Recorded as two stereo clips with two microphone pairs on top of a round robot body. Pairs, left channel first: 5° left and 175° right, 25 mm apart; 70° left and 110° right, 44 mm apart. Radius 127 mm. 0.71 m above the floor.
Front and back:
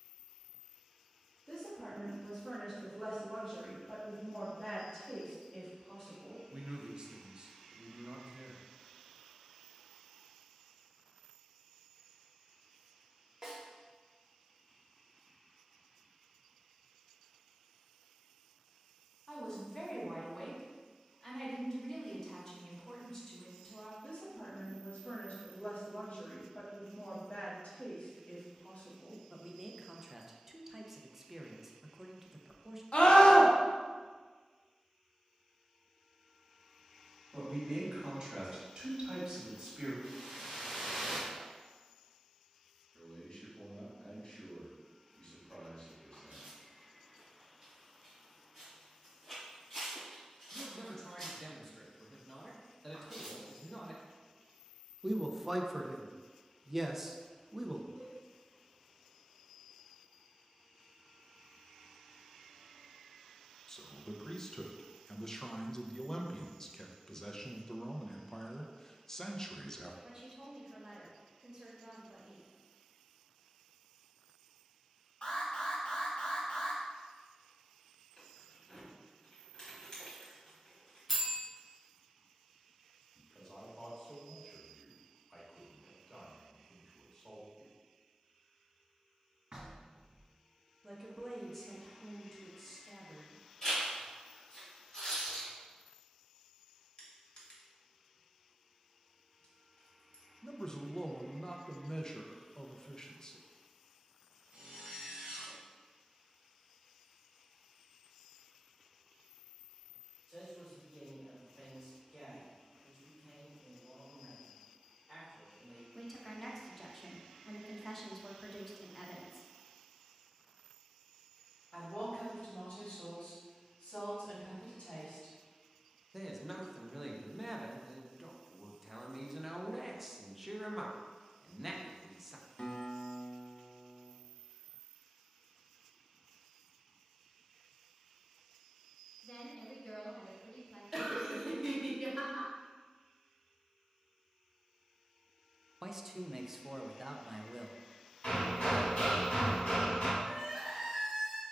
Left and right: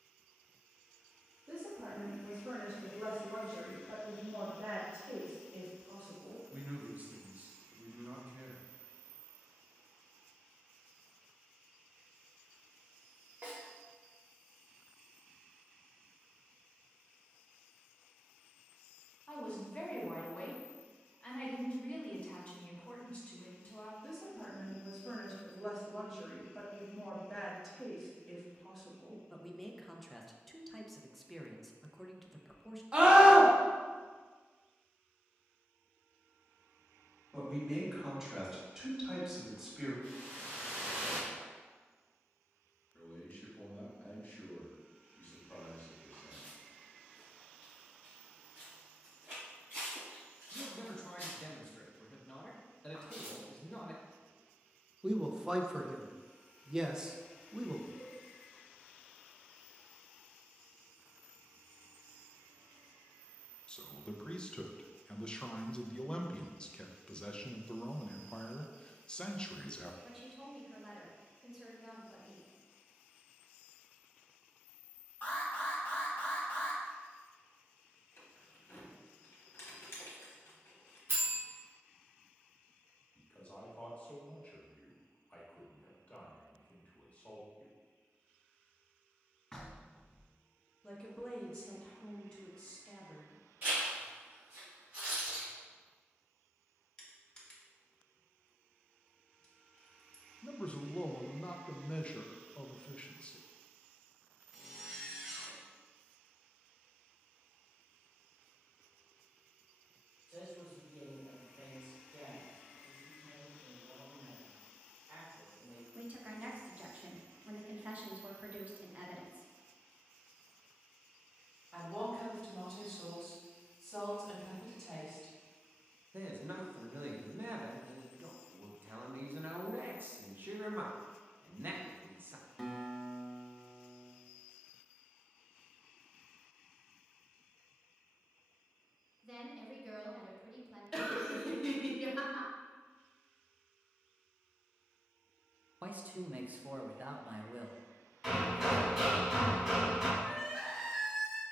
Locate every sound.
1.5 s a woman speaking: 60° right, 1.0 m; by 6.4 s 85° right, 3.5 m
6.5 s a man speaking: 160° right, 0.6 m
13.4 s a snare drum: 150° right, 1.2 m
19.3 s a woman speaking: 90° left, 1.2 m
24.0 s a woman speaking: 10° right, 1.1 m
29.3 s a man speaking: 145° left, 0.6 m
32.9 s a scream: 35° right, 0.7 m
37.3 s a man speaking: 165° left, 1.3 m
40.0 s a whoosh: 115° right, 1.1 m
42.9 s a man speaking: 55° left, 1.3 m
46.1 s footsteps: 175° right, 0.9 m; by 51.3 s 70° right, 3 m
50.5 s a man speaking: 95° left, 1.0 m
52.9 s footsteps: 90° right, 1.5 m
55.0 s a man speaking: 170° left, 0.5 m
58.0 s a cowbell: 40° left, 1.0 m
63.7 s a man speaking: 85° left, 0.5 m
70.0 s a woman speaking: 160° left, 1.2 m
75.2 s an alarm: 45° left, 1.3 m
78.2 s keys jangling: 75° left, 1.2 m
81.1 s a bell: 80° right, 1.3 m
83.2 s a man speaking: 90° left, 1.2 m
89.5 s knocking: 145° left, 1.4 m
90.8 s a woman speaking: 100° left, 1.0 m
93.6 s a zipper: 60° right, 2.0 m
97.0 s crushing: 30° left, 1.2 m
100.4 s a man speaking: 70° left, 0.5 m
104.5 s a zipper: 175° left, 1.0 m
110.3 s a man speaking: 60° right, 1.8 m
116.0 s a woman speaking: 105° right, 0.8 m
121.7 s a woman speaking: straight ahead, 1.3 m
126.1 s a man speaking: 115° right, 0.7 m
132.6 s a guitar: 5° left, 0.7 m
139.2 s a woman speaking: 25° right, 0.9 m
140.9 s laughter: 130° left, 1.1 m
145.8 s a man speaking: 145° right, 0.5 m
148.2 s hammering: 20° right, 1.3 m
150.2 s crying: 165° left, 1.3 m